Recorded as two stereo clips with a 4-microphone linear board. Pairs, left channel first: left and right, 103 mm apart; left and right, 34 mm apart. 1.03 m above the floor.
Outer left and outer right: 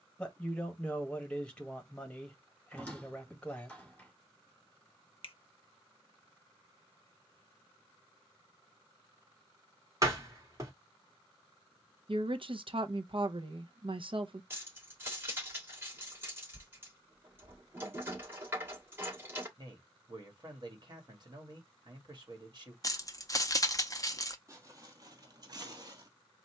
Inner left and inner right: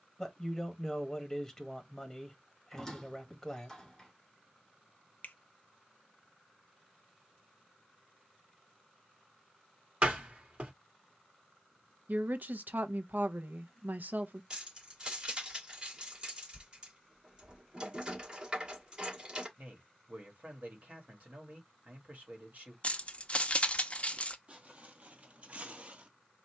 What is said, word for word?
but you don't know what it is to want money, and in a rapid glance, your riches taught me poverty, myself. Nay, were your friend Lady Catherine to know me, I am persuaded she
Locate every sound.
0.2 s a man speaking: 10° left (ahead or behind), 1.3 m
2.7 s a squeak: 15° left (ahead or behind), 1.7 m
5.2 s a finger snap: 55° left (ahead or behind), 0.6 m
10.0 s a door slam: 30° right (ahead or behind), 2 m
12.1 s a woman speaking: 55° right (ahead or behind), 0.7 m
14.5 s keys jangling: 20° right (ahead or behind), 2.5 m
19.6 s a man speaking: 45° right (ahead or behind), 1.9 m
22.8 s keys jangling: 35° left (ahead or behind), 0.6 m
24.5 s footsteps: 30° right (ahead or behind), 1.6 m; by 26.1 s 35° right (ahead or behind), 1.3 m